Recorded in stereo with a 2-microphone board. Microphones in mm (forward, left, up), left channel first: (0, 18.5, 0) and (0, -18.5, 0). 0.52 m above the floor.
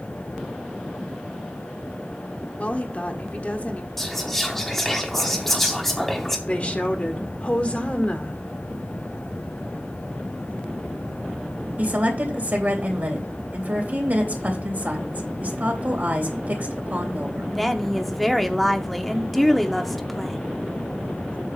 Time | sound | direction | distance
2.6 | a woman speaking | 45° left (ahead or behind) | 1.0 m
4.0 | whispering | 10° left (ahead or behind) | 0.8 m
6.5 | a woman speaking | 40° left (ahead or behind) | 1.5 m
11.8 | a woman speaking | 55° right (ahead or behind) | 3 m
17.5 | a woman speaking | 5° left (ahead or behind) | 0.8 m